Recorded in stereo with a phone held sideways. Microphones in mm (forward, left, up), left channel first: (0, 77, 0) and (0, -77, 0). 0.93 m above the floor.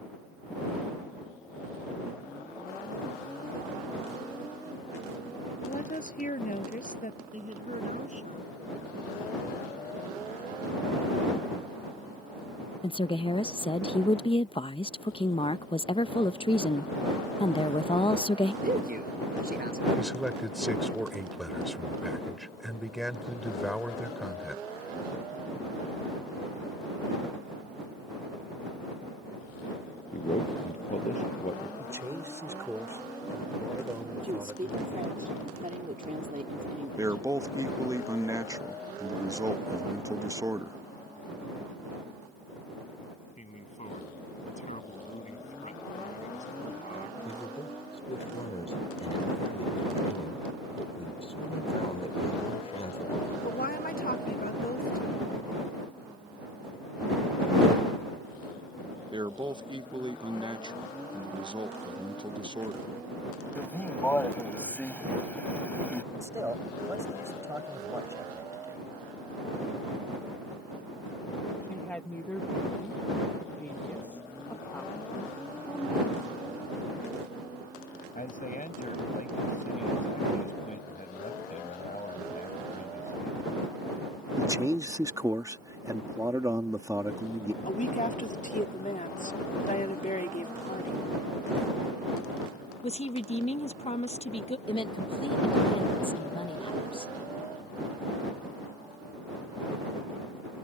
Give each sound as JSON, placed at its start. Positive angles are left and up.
{"t": 5.7, "sound": "a woman speaking", "side_deg": 55}
{"t": 7.3, "sound": "a woman speaking", "side_deg": -55}
{"t": 12.8, "sound": "a woman speaking", "side_deg": 35}
{"t": 18.6, "sound": "a man speaking", "side_deg": -65}
{"t": 20.0, "sound": "a man speaking", "side_deg": -5}
{"t": 30.1, "sound": "a man speaking", "side_deg": 50}
{"t": 31.8, "sound": "a man speaking", "side_deg": -15}
{"t": 34.2, "sound": "a woman speaking", "side_deg": -55}
{"t": 37.0, "sound": "a man speaking", "side_deg": -20}
{"t": 43.4, "sound": "a man speaking", "side_deg": 50}
{"t": 47.2, "sound": "a man speaking", "side_deg": 40}
{"t": 53.4, "sound": "a woman speaking", "side_deg": 65}
{"t": 59.1, "sound": "a man speaking", "side_deg": -30}
{"t": 63.5, "sound": "a man speaking", "side_deg": 10}
{"t": 66.1, "sound": "a man speaking", "side_deg": -20}
{"t": 71.6, "sound": "a woman speaking", "side_deg": 10}
{"t": 78.2, "sound": "a man speaking", "side_deg": 55}
{"t": 84.4, "sound": "a man speaking", "side_deg": -20}
{"t": 87.6, "sound": "a woman speaking", "side_deg": 50}
{"t": 92.8, "sound": "a woman speaking", "side_deg": 40}
{"t": 94.7, "sound": "a woman speaking", "side_deg": 35}